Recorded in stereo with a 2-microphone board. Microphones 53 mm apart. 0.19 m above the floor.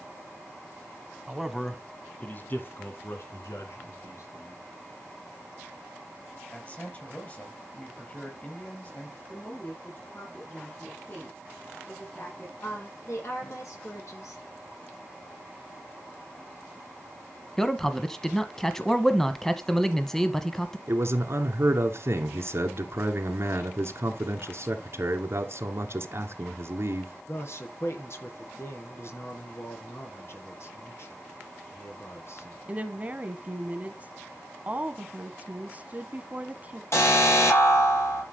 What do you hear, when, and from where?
1.3 s a man speaking: 10° right (ahead or behind), 1.6 m; by 4.6 s 70° left (ahead or behind), 4 m
6.5 s a man speaking: 30° left (ahead or behind), 4.5 m
9.3 s a woman speaking: 30° left (ahead or behind), 6 m
12.6 s a woman speaking: 60° left (ahead or behind), 7.5 m
17.6 s a man speaking: 5° left (ahead or behind), 1.2 m
20.9 s a man speaking: 55° right (ahead or behind), 2.5 m
27.3 s a man speaking: 55° left (ahead or behind), 3 m
32.7 s a woman speaking: 30° right (ahead or behind), 1.3 m
36.9 s an alarm: 55° left (ahead or behind), 6.5 m